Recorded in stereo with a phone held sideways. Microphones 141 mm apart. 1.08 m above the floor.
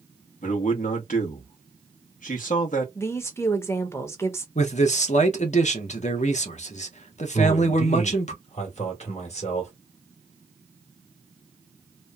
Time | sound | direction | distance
0.4 | a man speaking | 70° left (ahead or behind) | 0.9 m
3.0 | a woman speaking | 20° left (ahead or behind) | 0.8 m
4.5 | a man speaking | 55° left (ahead or behind) | 0.6 m
7.3 | a man speaking | 55° left (ahead or behind) | 1.3 m